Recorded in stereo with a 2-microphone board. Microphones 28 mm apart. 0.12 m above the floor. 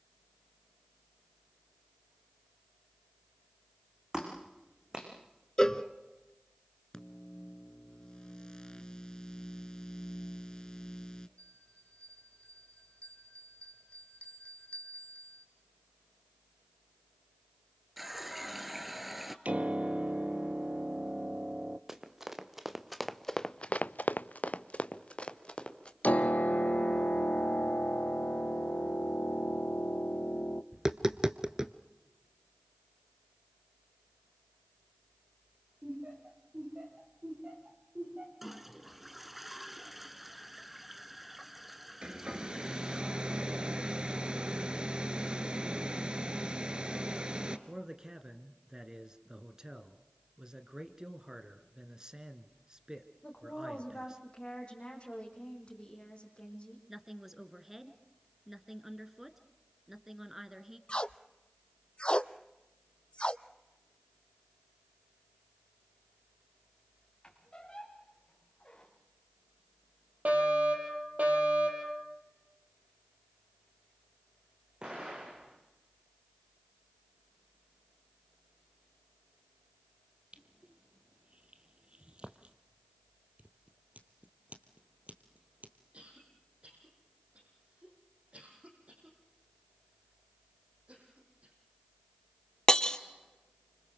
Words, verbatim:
For the cabin, that is, the hotel, was a great deal harder than the sand spit The where I quarrels had about passed. the carriage naturally came to the ears of Genji. Nothing was overhead, nothing underfoot, nothing on either hand.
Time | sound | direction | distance
4.1 | a clap | 25° right (ahead or behind) | 6 m
5.6 | a cowbell | 25° left (ahead or behind) | 1.0 m
6.9 | a microwave | 30° left (ahead or behind) | 1.1 m
11.4 | a bell | 55° left (ahead or behind) | 2.5 m
18.0 | a running tap | 5° right (ahead or behind) | 1.3 m
19.4 | a piano | 60° right (ahead or behind) | 1.1 m
21.9 | running footsteps | 15° right (ahead or behind) | 2.5 m
26.0 | a piano | 70° left (ahead or behind) | 1.3 m
30.7 | tapping | 25° right (ahead or behind) | 0.9 m
35.8 | laughter | 60° right (ahead or behind) | 10 m
38.4 | a toilet flushing | 5° right (ahead or behind) | 1.6 m
42.0 | a hair dryer | 40° right (ahead or behind) | 1.5 m
47.7 | a man speaking | 25° right (ahead or behind) | 1.8 m
53.2 | a woman speaking | 40° left (ahead or behind) | 6 m
56.9 | a woman speaking | 10° right (ahead or behind) | 1.8 m
60.9 | tape being pulled | 35° left (ahead or behind) | 0.7 m
67.2 | a squeak | 30° left (ahead or behind) | 6.5 m
70.2 | a fire alarm | 65° right (ahead or behind) | 6 m
74.8 | an explosion | 30° right (ahead or behind) | 5.5 m
80.3 | crushing | 40° right (ahead or behind) | 1.5 m
83.4 | scissors | 65° right (ahead or behind) | 2.0 m
85.9 | a cough | 50° right (ahead or behind) | 6.5 m
92.7 | breaking glass | 30° left (ahead or behind) | 1.2 m